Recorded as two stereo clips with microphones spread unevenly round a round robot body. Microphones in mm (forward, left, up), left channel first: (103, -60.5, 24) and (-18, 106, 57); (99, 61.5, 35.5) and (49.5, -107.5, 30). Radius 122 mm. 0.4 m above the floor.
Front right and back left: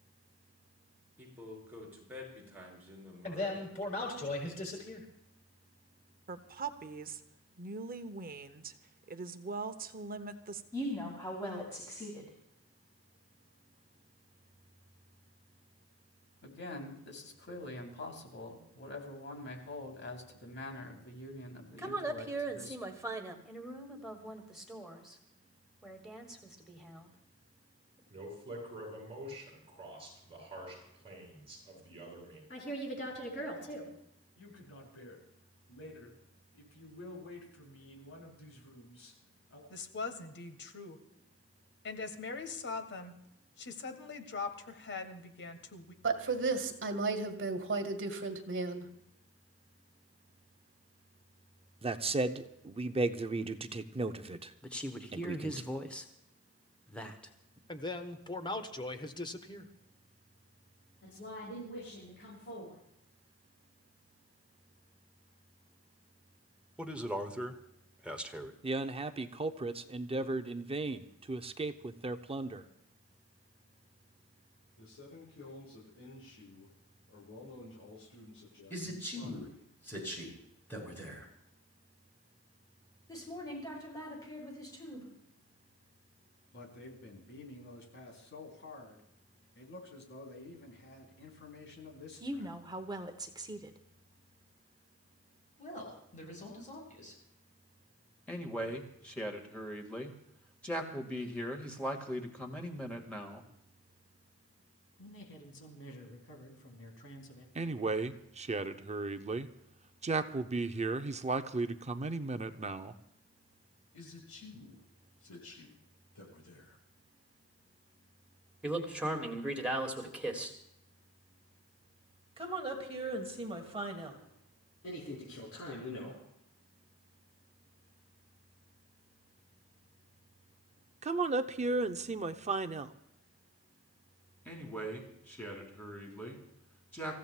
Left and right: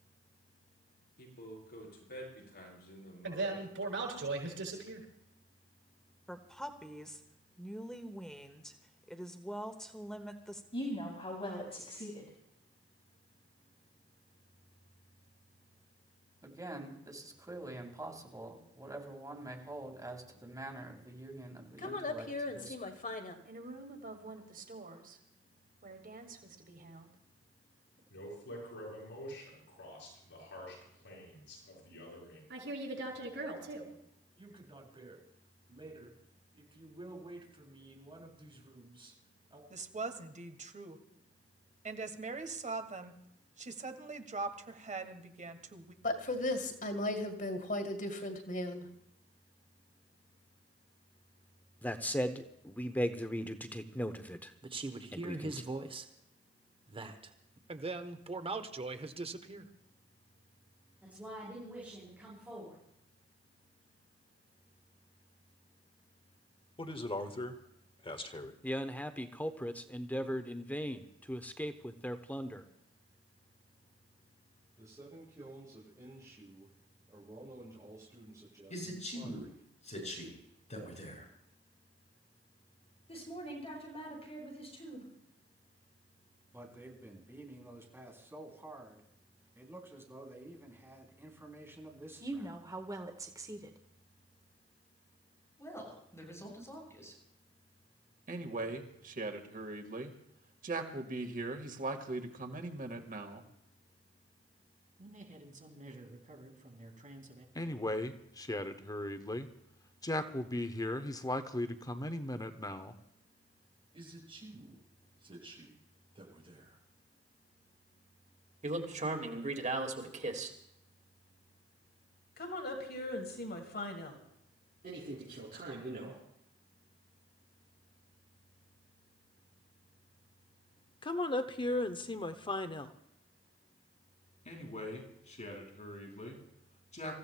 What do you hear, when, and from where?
1.2 s a man speaking: 45° left, 7 m
3.2 s a man speaking: 115° right, 6 m
6.3 s a woman speaking: 160° left, 1.0 m
10.7 s a woman speaking: 20° left, 3.5 m
16.4 s a man speaking: 40° right, 3.5 m
21.8 s a woman speaking: 45° left, 2 m
23.4 s a woman speaking: 140° right, 2 m
28.1 s a man speaking: 65° left, 9.5 m
32.5 s a woman speaking: 105° right, 5.5 m
34.4 s a man speaking: 45° right, 6 m
39.7 s a woman speaking: 65° right, 1.7 m
46.0 s a woman speaking: 110° left, 2 m
51.8 s a man speaking: 140° left, 0.8 m
54.6 s a man speaking: 120° right, 1.1 m
57.7 s a man speaking: 90° right, 1.3 m
61.0 s a woman speaking: 25° right, 7 m
66.8 s a man speaking: 35° left, 1.6 m
68.6 s a man speaking: 140° left, 0.8 m
74.8 s a man speaking: 35° right, 9.5 m
78.7 s a man speaking: 25° left, 7 m
83.1 s a woman speaking: 20° left, 8.5 m
86.5 s a man speaking: 30° right, 3.5 m
92.2 s a woman speaking: 165° right, 1.0 m
95.6 s a woman speaking: straight ahead, 8 m
98.3 s a man speaking: 130° right, 1.8 m
105.0 s a man speaking: 65° right, 3.5 m
107.5 s a man speaking: 110° left, 0.8 m
113.9 s a man speaking: 50° right, 9.5 m
118.6 s a man speaking: 145° right, 2 m
122.4 s a woman speaking: 60° left, 2.5 m
124.8 s a man speaking: 75° right, 5 m
131.0 s a woman speaking: 95° left, 0.8 m
134.4 s a man speaking: 25° left, 4 m